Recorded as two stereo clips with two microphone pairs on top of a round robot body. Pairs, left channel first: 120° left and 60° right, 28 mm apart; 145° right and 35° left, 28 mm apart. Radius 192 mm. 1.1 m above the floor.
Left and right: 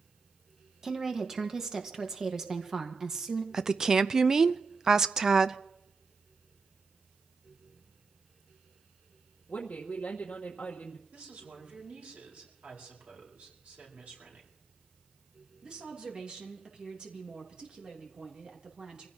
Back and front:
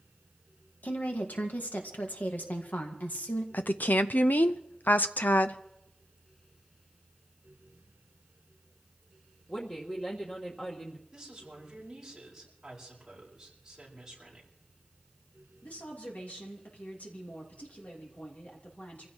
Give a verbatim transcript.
Kinraid had turned his steps towards Haytersbank Farm, and soon... At the camp, you mean? Asked Tad. One day we landed on an island. This is one of your nieces, I suppose, said Miss Rennie. This observation appeared to be more particularly pointed at the planter.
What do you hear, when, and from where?
0.8 s a woman speaking: 130° right, 1.7 m
3.5 s a woman speaking: 130° right, 0.5 m
9.5 s a woman speaking: 150° left, 1.6 m
11.1 s a woman speaking: 40° right, 5 m
15.6 s a woman speaking: 115° right, 3 m